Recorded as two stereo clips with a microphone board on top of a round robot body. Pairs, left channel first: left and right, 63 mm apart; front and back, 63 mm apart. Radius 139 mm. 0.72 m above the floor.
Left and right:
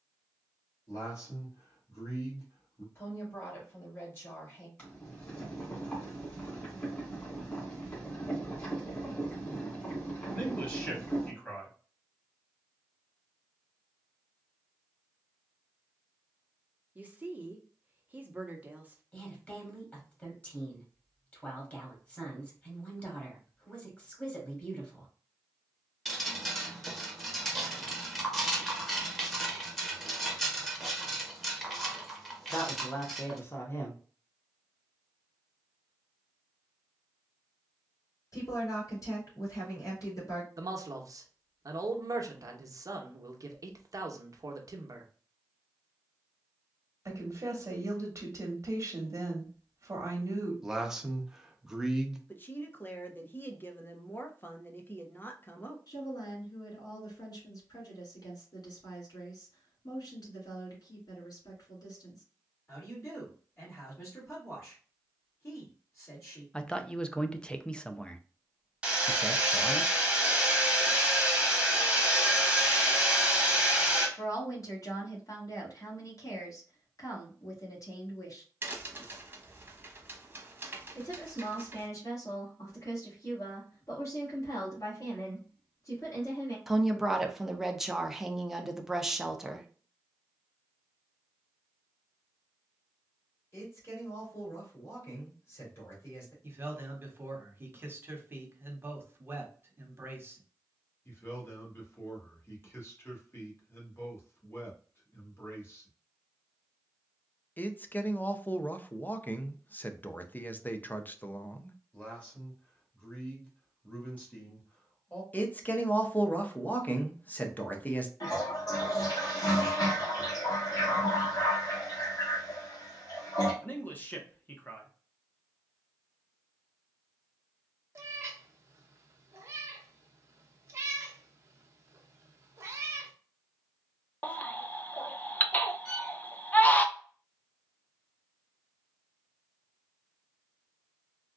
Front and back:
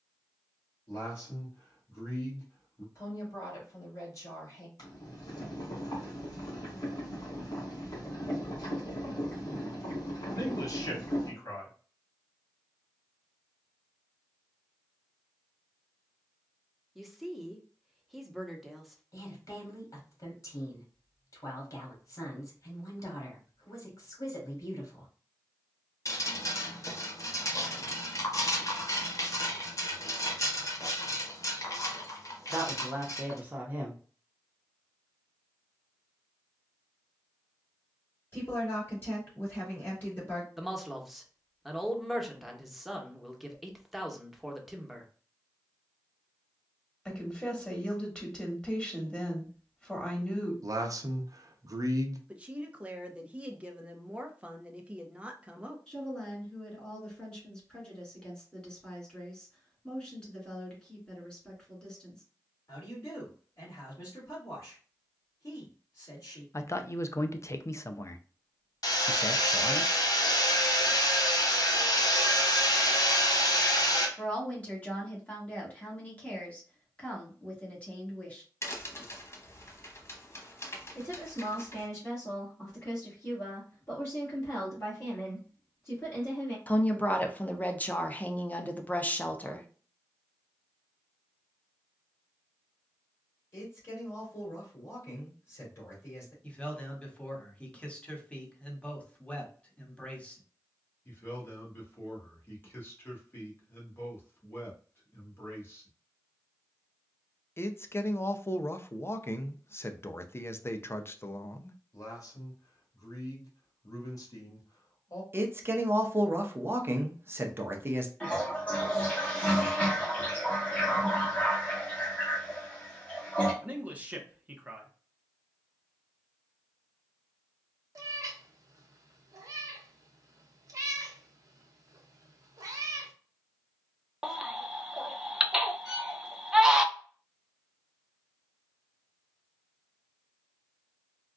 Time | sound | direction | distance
0.9 | a man speaking | 50° left | 1.8 m
3.0 | a woman speaking | 35° left | 2 m
4.8 | boiling | 20° left | 1.9 m
10.3 | a man speaking | 25° left | 2 m
16.9 | a woman speaking | 95° right | 1.1 m
19.1 | a woman speaking | 25° left | 2.0 m
26.1 | dripping | 5° left | 1.2 m
32.5 | a woman speaking | 125° left | 1.1 m
38.3 | a woman speaking | 55° left | 2.5 m
40.6 | a man speaking | 90° right | 1.0 m
47.0 | a woman speaking | 80° right | 1.3 m
50.6 | a man speaking | 170° right | 0.9 m
52.3 | a woman speaking | 120° left | 0.9 m
55.9 | a woman speaking | 75° left | 2 m
62.7 | a man speaking | 40° left | 2 m
66.5 | a man speaking | 20° left | 0.6 m
68.8 | hammering | 15° right | 1.0 m
74.2 | a woman speaking | 70° left | 1.5 m
78.6 | a crack | 40° right | 1.1 m
81.0 | a woman speaking | 50° left | 1.9 m
86.7 | a woman speaking | 15° right | 0.8 m
93.5 | a man speaking | 45° left | 2.5 m
96.4 | a man speaking | 60° right | 1.4 m
101.0 | a man speaking | 45° left | 1.7 m
107.6 | a man speaking | 35° left | 0.6 m
111.9 | a man speaking | 25° left | 1.5 m
115.3 | a man speaking | 145° left | 0.9 m
118.2 | a toilet flushing | 70° left | 1.3 m
123.6 | a man speaking | 130° left | 1.0 m
128.0 | a cat meowing | 140° right | 0.7 m
134.2 | a baby crying | 110° left | 0.6 m
135.8 | a violin | 10° left | 1.5 m